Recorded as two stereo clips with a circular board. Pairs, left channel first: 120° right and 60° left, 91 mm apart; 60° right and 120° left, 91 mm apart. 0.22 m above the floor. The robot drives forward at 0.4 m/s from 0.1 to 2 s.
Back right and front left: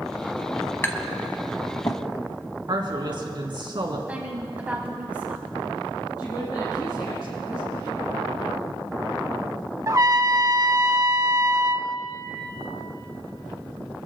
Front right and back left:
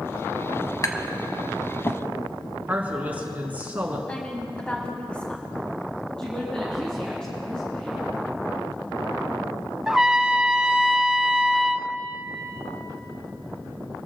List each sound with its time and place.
0.8 s tapping: 70° right, 1.1 m; by 2.0 s 110° right, 1.1 m
2.7 s a woman speaking: 55° left, 2.5 m
4.1 s a woman speaking: 5° left, 1.5 m
6.2 s a woman speaking: 140° right, 3 m
9.9 s a trumpet: 40° left, 0.5 m